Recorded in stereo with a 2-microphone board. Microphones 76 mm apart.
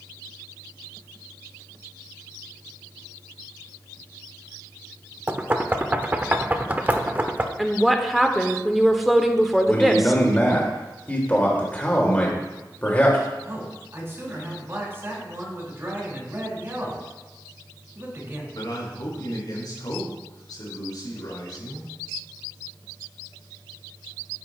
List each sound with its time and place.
5.3 s knocking: 25° right (ahead or behind), 0.7 m
7.6 s a woman speaking: centre (ahead or behind), 0.8 m
9.7 s a man speaking: 20° left (ahead or behind), 1.7 m
13.4 s a man speaking: 35° right (ahead or behind), 3.5 m
18.5 s a man speaking: 60° left (ahead or behind), 4.5 m